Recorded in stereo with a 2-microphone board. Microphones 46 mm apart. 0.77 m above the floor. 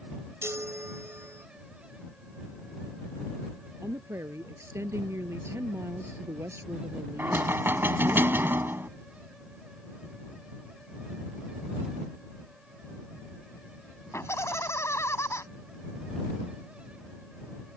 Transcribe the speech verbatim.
On the prairie, extending nearly ten miles to the westward of Olean.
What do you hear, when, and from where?
0.4 s a chime: 70° right (ahead or behind)
3.8 s a woman speaking: 75° right (ahead or behind)
7.2 s knocking: 50° right (ahead or behind)
14.1 s laughter: 80° left